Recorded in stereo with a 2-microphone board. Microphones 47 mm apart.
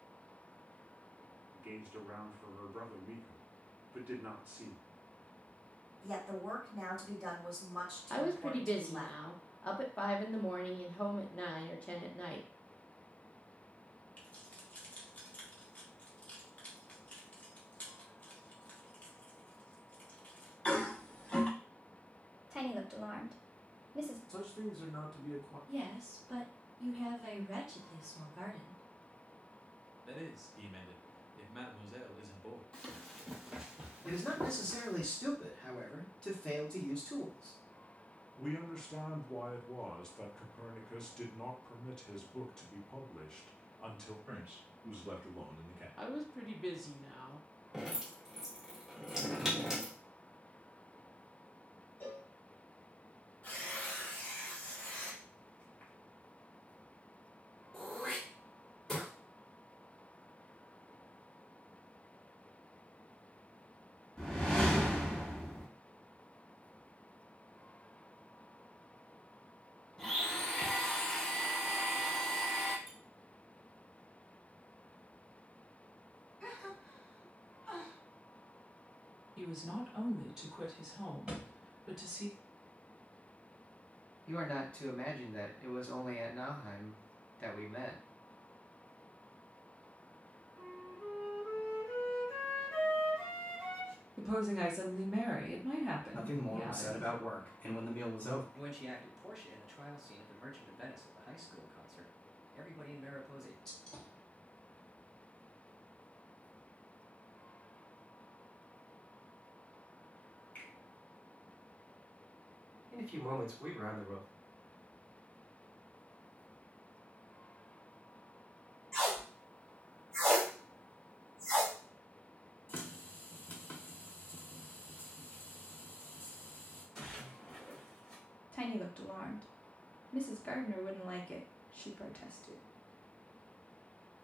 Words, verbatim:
gazed around for her brother Miko, but did not see him. Yet the work now to be done was much too I was pretty busy now, up at five in the morning and home at nine or ten at night. Tiny looked alarmed. Missus Such things are not to be acquired. Yes, but you have a wretchedly small garden. That is, he amended, if Mademoiselle isn't bored. It is not necessarily stupid, however, to fail to use tools. We understand why it was that Copernicus did not permit his book to be published until Prince was left alone in the cabin. I was pretty busy now. He was not only to quit his home, but to seek... You are not to imagine that it was only at Nauheim that we met. Supposing I suddenly marry, it might happen. Nothing more yeah, was said about work, and when the meal was over... When she acted Portia in a trial scene at the Merchant of Venice at the high school concert, everybody in Mariposa... In a few moments, we were on the roof. Tiny looked alarmed. Missus Gardner wouldn't like it, she protested.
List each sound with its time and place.
1.5 s a man speaking: 45° right (ahead or behind), 0.9 m
6.0 s a woman speaking: 5° right (ahead or behind), 1.7 m
8.1 s a woman speaking: 25° left (ahead or behind), 0.6 m
14.2 s keys jangling: 30° left (ahead or behind), 0.7 m
20.6 s a toilet flushing: 20° left (ahead or behind), 0.7 m
22.5 s a woman speaking: 20° right (ahead or behind), 1.3 m
24.3 s a man speaking: 10° left (ahead or behind), 1.0 m
25.7 s a woman speaking: 10° right (ahead or behind), 1.2 m
30.0 s a man speaking: 5° right (ahead or behind), 0.6 m
32.7 s running footsteps: 20° left (ahead or behind), 0.8 m; by 35.0 s 50° right (ahead or behind), 1.2 m
34.0 s a man speaking: 15° left (ahead or behind), 1.2 m
38.4 s a man speaking: 15° left (ahead or behind), 0.6 m
44.3 s a man speaking: 45° right (ahead or behind), 1.5 m
46.0 s a woman speaking: 5° right (ahead or behind), 0.6 m
47.7 s dripping: 10° right (ahead or behind), 1.2 m
52.0 s a cowbell: 50° left (ahead or behind), 1.2 m
53.4 s tearing paper: 30° left (ahead or behind), 1.5 m
57.7 s throat clearing: 10° left (ahead or behind), 1.8 m
64.2 s a whoosh: 10° left (ahead or behind), 1.6 m
70.0 s a blender: 10° left (ahead or behind), 0.6 m
72.9 s a squeak: 5° right (ahead or behind), 0.6 m
76.4 s a gasp: 15° left (ahead or behind), 1.8 m
79.4 s a woman speaking: 15° right (ahead or behind), 1.8 m
81.3 s a thud: 25° right (ahead or behind), 1.5 m
84.3 s a man speaking: 25° left (ahead or behind), 0.8 m
90.6 s a flute: 25° left (ahead or behind), 1.6 m
94.2 s a woman speaking: 15° right (ahead or behind), 0.6 m
96.1 s a man speaking: 45° left (ahead or behind), 1.3 m
98.5 s a man speaking: 10° right (ahead or behind), 0.9 m
103.7 s a gunshot: 10° left (ahead or behind), 0.9 m
110.5 s a finger snap: 30° left (ahead or behind), 1.1 m
112.9 s a man speaking: 30° right (ahead or behind), 1.8 m
118.9 s tape being pulled: 10° left (ahead or behind), 1.6 m
122.7 s a running tap: 50° left (ahead or behind), 0.6 m
127.0 s a splash: 5° left (ahead or behind), 1.6 m
128.5 s a woman speaking: 30° left (ahead or behind), 0.6 m